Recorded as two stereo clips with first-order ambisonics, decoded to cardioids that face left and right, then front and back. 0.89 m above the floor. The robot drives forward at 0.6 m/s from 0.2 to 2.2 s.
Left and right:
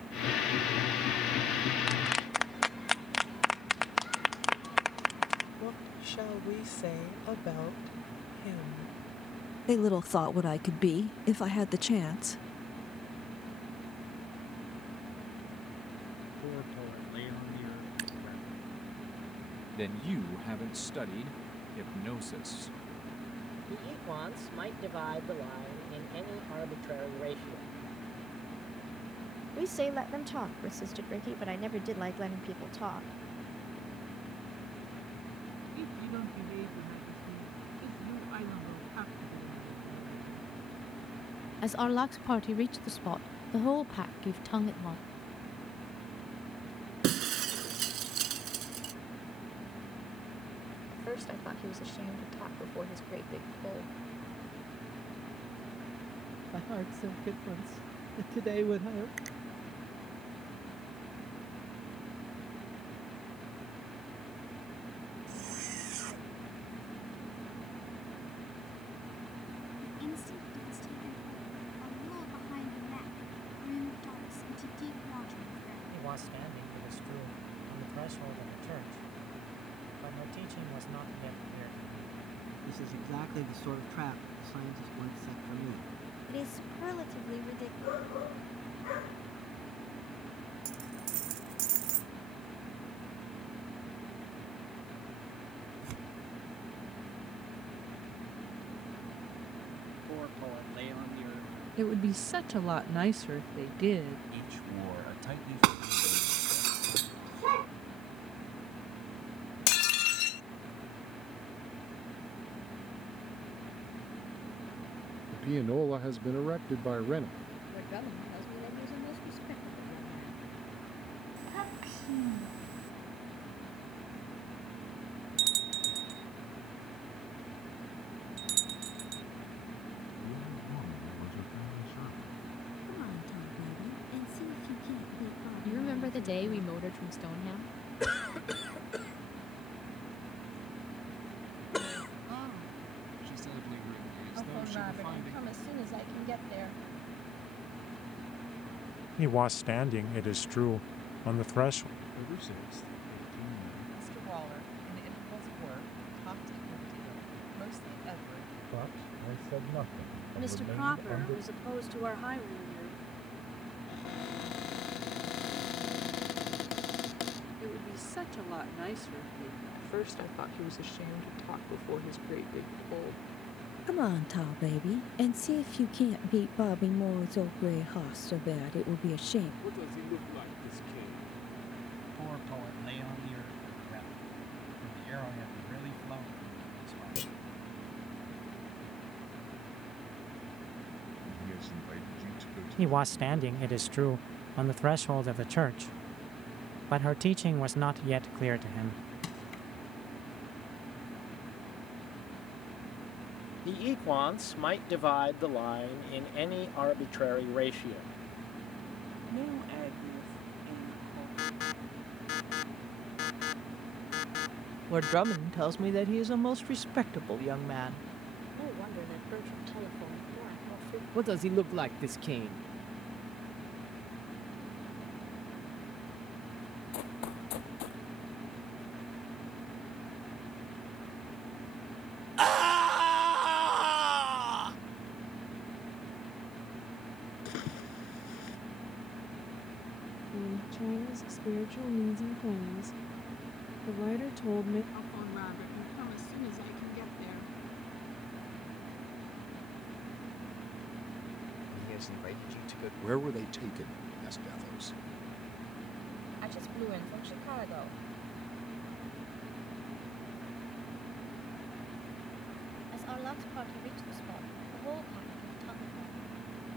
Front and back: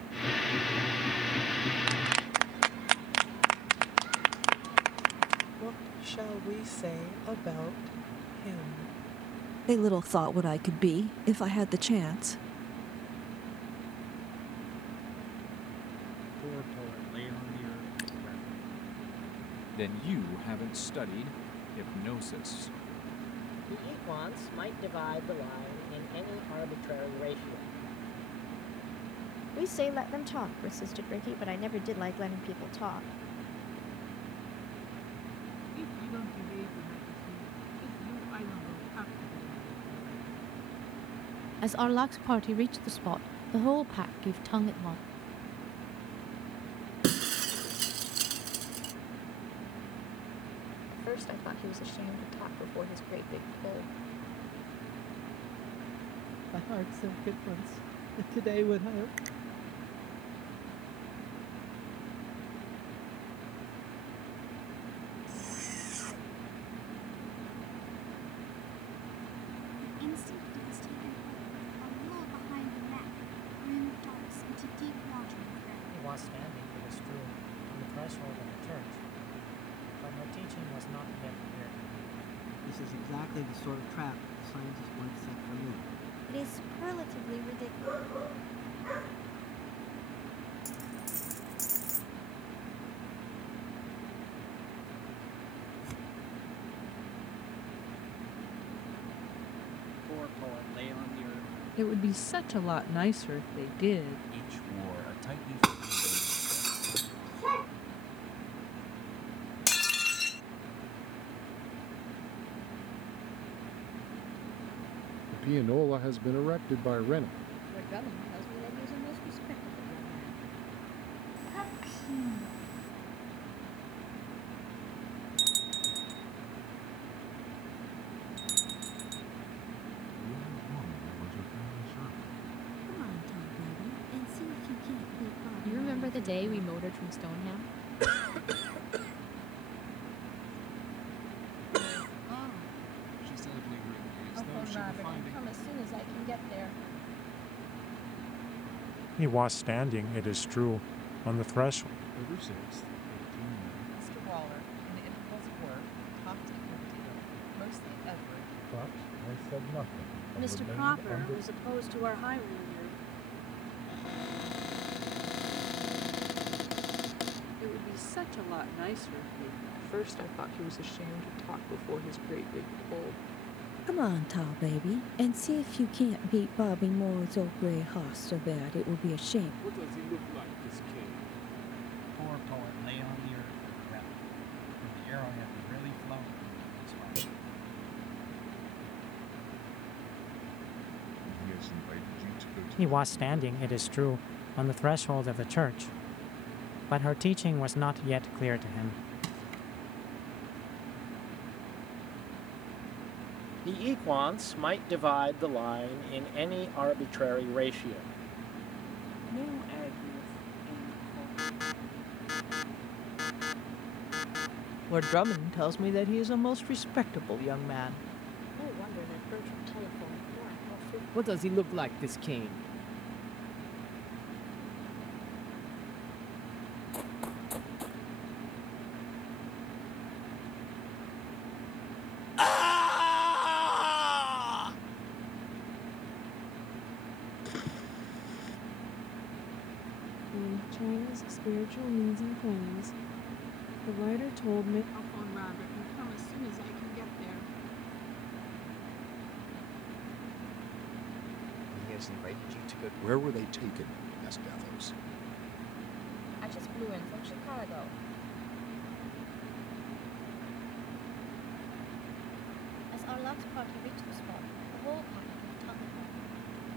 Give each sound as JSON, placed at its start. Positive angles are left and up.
{"t": 1.9, "sound": "a clap", "azimuth_deg": 160}
{"t": 5.6, "sound": "a woman speaking", "azimuth_deg": 90}
{"t": 9.7, "sound": "a woman speaking", "azimuth_deg": 130}
{"t": 16.3, "sound": "a man speaking", "azimuth_deg": 90}
{"t": 18.0, "sound": "dripping", "azimuth_deg": -70}
{"t": 19.7, "sound": "a man speaking", "azimuth_deg": 0}
{"t": 23.7, "sound": "a man speaking", "azimuth_deg": -25}
{"t": 29.6, "sound": "a woman speaking", "azimuth_deg": -15}
{"t": 35.8, "sound": "a woman speaking", "azimuth_deg": -95}
{"t": 41.6, "sound": "a woman speaking", "azimuth_deg": 145}
{"t": 47.0, "sound": "breaking glass", "azimuth_deg": -140}
{"t": 50.9, "sound": "a woman speaking", "azimuth_deg": 5}
{"t": 56.5, "sound": "a man speaking", "azimuth_deg": -160}
{"t": 59.2, "sound": "a finger snap", "azimuth_deg": -165}
{"t": 65.3, "sound": "a zipper", "azimuth_deg": -120}
{"t": 69.8, "sound": "a woman speaking", "azimuth_deg": 160}
{"t": 75.9, "sound": "a man speaking", "azimuth_deg": -110}
{"t": 82.7, "sound": "a man speaking", "azimuth_deg": -55}
{"t": 86.3, "sound": "a woman speaking", "azimuth_deg": 110}
{"t": 87.8, "sound": "a shout", "azimuth_deg": 100}
{"t": 90.7, "sound": "a dropped coin", "azimuth_deg": -100}
{"t": 95.8, "sound": "tearing paper", "azimuth_deg": -110}
{"t": 99.9, "sound": "a man speaking", "azimuth_deg": -125}
{"t": 101.8, "sound": "a woman speaking", "azimuth_deg": -40}
{"t": 104.3, "sound": "a man speaking", "azimuth_deg": -110}
{"t": 105.6, "sound": "breaking glass", "azimuth_deg": -105}
{"t": 109.7, "sound": "dishes clattering", "azimuth_deg": 75}
{"t": 115.3, "sound": "a man speaking", "azimuth_deg": -165}
{"t": 117.7, "sound": "a woman speaking", "azimuth_deg": 130}
{"t": 121.4, "sound": "a child speaking", "azimuth_deg": -100}
{"t": 125.4, "sound": "a bell", "azimuth_deg": -130}
{"t": 130.2, "sound": "a man speaking", "azimuth_deg": 110}
{"t": 132.9, "sound": "a woman speaking", "azimuth_deg": 120}
{"t": 135.6, "sound": "a woman speaking", "azimuth_deg": 75}
{"t": 138.0, "sound": "a cough", "azimuth_deg": 170}
{"t": 142.3, "sound": "a man speaking", "azimuth_deg": -135}
{"t": 144.3, "sound": "a woman speaking", "azimuth_deg": -115}
{"t": 149.2, "sound": "a man speaking", "azimuth_deg": 75}
{"t": 152.0, "sound": "a man speaking", "azimuth_deg": 120}
{"t": 153.9, "sound": "a woman speaking", "azimuth_deg": -160}
{"t": 158.7, "sound": "a man speaking", "azimuth_deg": -95}
{"t": 160.4, "sound": "a woman speaking", "azimuth_deg": -170}
{"t": 163.9, "sound": "a cupboard door", "azimuth_deg": 50}
{"t": 167.6, "sound": "a woman speaking", "azimuth_deg": -175}
{"t": 169.7, "sound": "a woman speaking", "azimuth_deg": 70}
{"t": 173.9, "sound": "a woman speaking", "azimuth_deg": 55}
{"t": 179.6, "sound": "a man speaking", "azimuth_deg": 105}
{"t": 182.0, "sound": "a man speaking", "azimuth_deg": -165}
{"t": 187.2, "sound": "a clunk", "azimuth_deg": 140}
{"t": 191.2, "sound": "a man speaking", "azimuth_deg": -165}
{"t": 192.8, "sound": "a man speaking", "azimuth_deg": -45}
{"t": 199.2, "sound": "crushing", "azimuth_deg": 150}
{"t": 203.7, "sound": "a man speaking", "azimuth_deg": 120}
{"t": 209.3, "sound": "a woman speaking", "azimuth_deg": -65}
{"t": 211.4, "sound": "an alarm", "azimuth_deg": 70}
{"t": 214.9, "sound": "a woman speaking", "azimuth_deg": -35}
{"t": 218.6, "sound": "a woman speaking", "azimuth_deg": -50}
{"t": 221.2, "sound": "a man speaking", "azimuth_deg": -110}
{"t": 226.9, "sound": "running footsteps", "azimuth_deg": 80}
{"t": 232.4, "sound": "a scream", "azimuth_deg": -60}
{"t": 237.4, "sound": "a splash", "azimuth_deg": 65}
{"t": 240.3, "sound": "a woman speaking", "azimuth_deg": 25}
{"t": 244.9, "sound": "a woman speaking", "azimuth_deg": 75}
{"t": 251.7, "sound": "a man speaking", "azimuth_deg": 110}
{"t": 253.0, "sound": "a man speaking", "azimuth_deg": -175}
{"t": 256.4, "sound": "a woman speaking", "azimuth_deg": -85}
{"t": 262.9, "sound": "a woman speaking", "azimuth_deg": -160}